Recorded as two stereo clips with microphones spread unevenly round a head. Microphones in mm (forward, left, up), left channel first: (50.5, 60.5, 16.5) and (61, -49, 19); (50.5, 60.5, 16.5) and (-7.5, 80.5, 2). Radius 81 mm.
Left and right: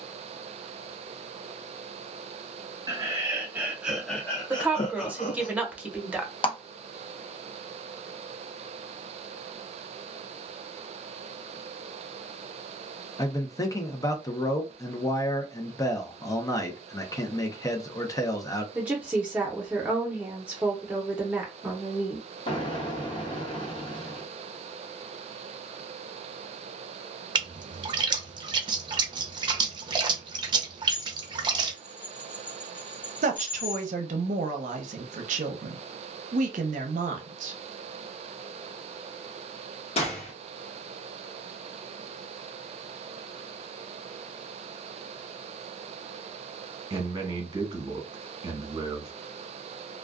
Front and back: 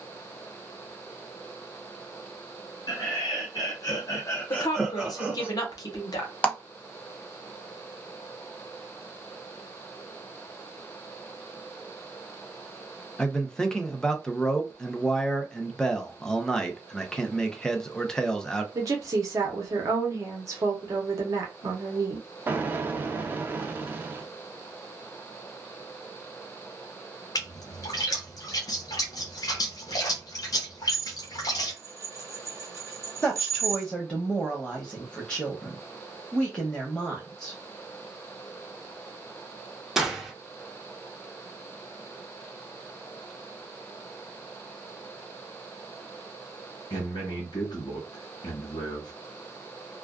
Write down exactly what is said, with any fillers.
The carpet girls had given up keeping duck. I've been thinking about the rope and wire and bell all night, and I can't make heads or tails out. The gypsy sat with her own hands folded over the mat on her knee. Such toys are demoralizing for children, weaken their minds. And many did look and live.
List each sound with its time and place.
2.9 s laughter: 25° right, 1.3 m; by 5.5 s 105° left, 0.9 m
4.5 s a woman speaking: 10° right, 1.1 m
6.4 s a clap: 55° left, 0.8 m
13.2 s a man speaking: 75° left, 0.6 m
18.8 s a woman speaking: 165° right, 0.7 m
22.5 s an explosion: 100° left, 0.7 m
27.4 s a splash: 45° right, 0.7 m
30.9 s dishes clattering: 125° left, 1.4 m
33.2 s a woman speaking: 105° right, 0.6 m
40.0 s a gunshot: 85° left, 1.1 m
46.9 s a man speaking: 30° right, 1.1 m